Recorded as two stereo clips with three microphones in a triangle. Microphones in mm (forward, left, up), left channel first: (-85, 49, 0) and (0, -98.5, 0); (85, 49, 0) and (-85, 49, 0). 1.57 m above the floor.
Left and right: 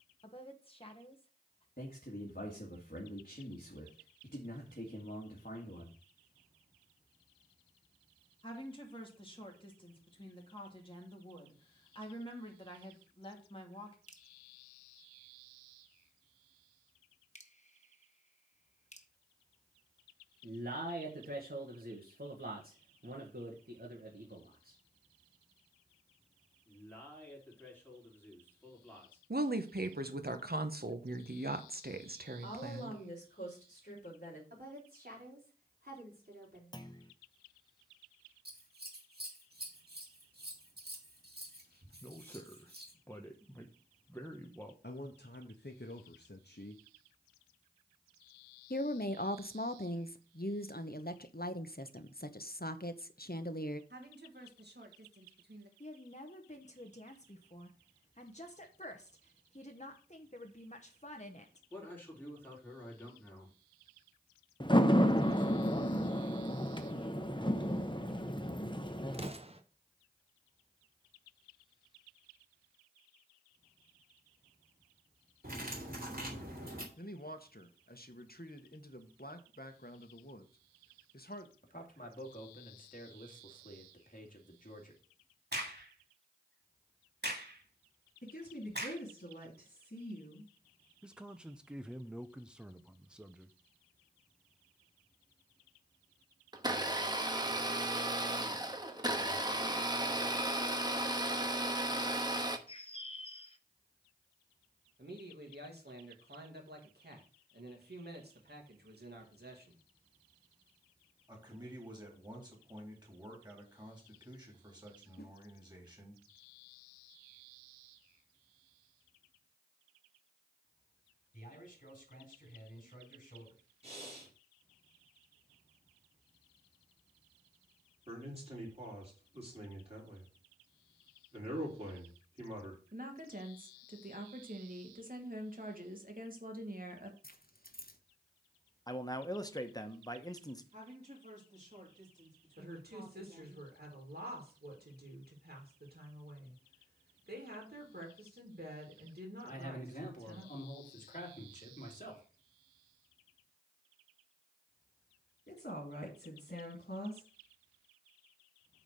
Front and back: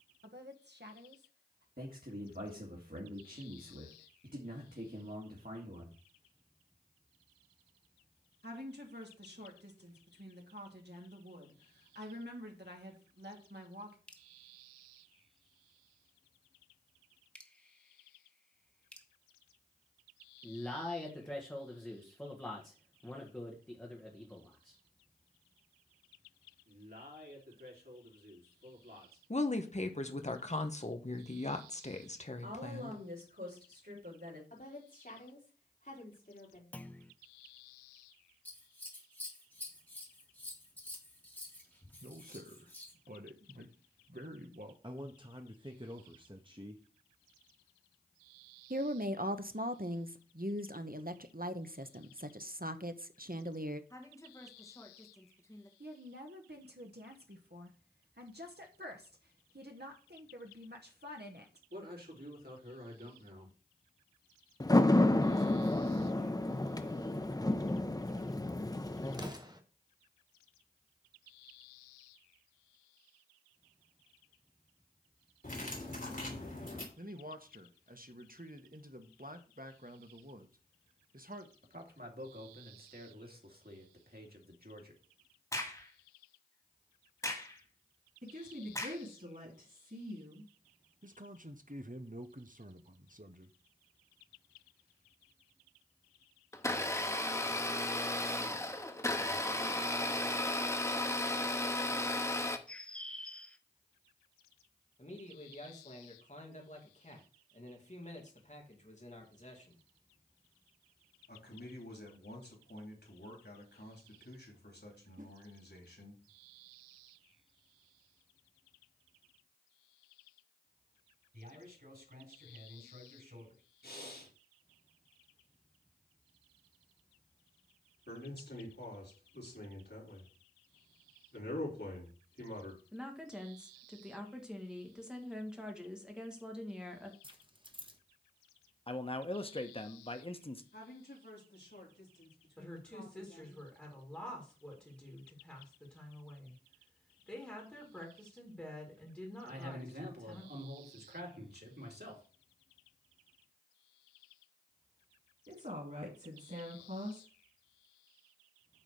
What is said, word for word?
above its shadows. Thanks to the advice of a friendly chimney swift, it did not take him long to find one. Having traversed the short distance between the cottage and the wood, I remembered that I had left my walk. Lie at the threshold of Zeus, full of lots, one of good, the other of evil lots. Lie at the threshold of Zeus, full of lots. We'll leave papers with our consul where the yacht stays, Terry All planned. All along this coast strip of Venice, above its shadows, heaven stood open. No, sir, but it might very well. I want time to think it over, said she. Here were made all the small things used on the electric lighting system, such as sockets, chandeliers. Having traversed the short distance between the... He had never been to a dance before, and just at first, he did not think there would be much fun in it. What I shall do without her, I don't know. Then he watched her as she retreated into the black background of the woods. His heart... I propped my book open and stared listlessly at the page of the Georgia. It gives me the greatest delight to see you. His conscience gave him no concern upon the subject. Immediately, the Icelander climbed up like a cat, and in a few minutes the package was in our possession. A committee was at once appointed to work out a constitution for such an organization. The Irish girl scratched her head and shrugged her shoulders. For an instant he paused, listening intently. An aeroplane, he muttered. The malcontents took the opportunity to send home charges against Laudonniere of... I will now illustrate them by instance. Having traversed the short distance between... But her two sisters were at a loss what to do to pass the time away. They had their breakfast in bed and did not... I have an example of Umholtz's craftsmanship myself. It's all right, said Santa Claus.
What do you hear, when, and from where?
0.2 s a woman speaking: 175° left, 1.6 m
1.8 s a man speaking: 150° left, 1.9 m
8.4 s a woman speaking: straight behind, 2.5 m
14.1 s dripping: 85° left, 1.0 m
20.4 s a man speaking: 80° right, 1.7 m
26.6 s a man speaking: 160° right, 3.5 m
29.3 s a woman speaking: 45° right, 1.0 m
32.4 s a woman speaking: 160° left, 3.5 m
34.5 s a woman speaking: 30° right, 4 m
36.7 s a clunk: 75° left, 0.7 m
38.5 s scissors: 80° right, 2 m
42.0 s a man speaking: 165° right, 1.0 m
44.8 s a man speaking: 120° left, 0.9 m
48.7 s a woman speaking: 150° left, 0.9 m
53.9 s a woman speaking: 70° right, 1.8 m
55.8 s a woman speaking: 165° left, 1.1 m
61.7 s a man speaking: 160° right, 4 m
64.6 s a door slam: 65° left, 0.7 m
69.1 s an explosion: 115° right, 1.0 m
75.4 s cutlery clinking: 35° right, 3 m
77.0 s a man speaking: 145° left, 1.2 m
81.6 s a man speaking: 155° left, 2.5 m
85.5 s a crack: 70° right, 2.5 m
88.2 s a woman speaking: 140° left, 2.5 m
91.0 s a man speaking: 145° right, 0.7 m
96.5 s a blender: 45° right, 0.9 m
102.7 s a bird: 80° left, 0.7 m
105.0 s a man speaking: 45° right, 2.5 m
111.3 s a man speaking: 5° left, 4 m
115.2 s a whoosh: 140° left, 1.4 m
121.3 s a man speaking: 155° left, 4 m
123.8 s breathing: 10° right, 4 m
128.1 s a man speaking: 5° right, 4 m
132.9 s a woman speaking: 95° right, 1.7 m
137.2 s keys jangling: 125° left, 0.9 m
138.9 s a man speaking: 55° left, 0.9 m
140.7 s a woman speaking: 15° right, 3.5 m
142.6 s a woman speaking: 80° right, 2 m
149.4 s a man speaking: 160° left, 3.5 m
155.5 s a woman speaking: 140° left, 2.5 m